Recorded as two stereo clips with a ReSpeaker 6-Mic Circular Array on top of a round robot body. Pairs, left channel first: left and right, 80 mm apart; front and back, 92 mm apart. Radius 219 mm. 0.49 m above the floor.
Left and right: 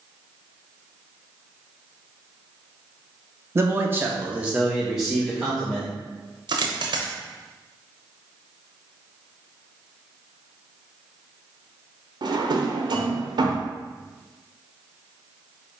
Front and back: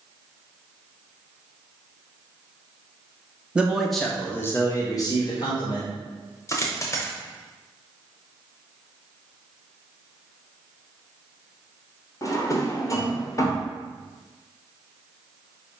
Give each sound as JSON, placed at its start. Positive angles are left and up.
{"t": 3.5, "sound": "a man speaking", "azimuth_deg": -110, "distance_m": 1.2}
{"t": 6.5, "sound": "a dropped coin", "azimuth_deg": -60, "distance_m": 0.8}
{"t": 12.2, "sound": "a drawer", "azimuth_deg": -55, "distance_m": 0.8}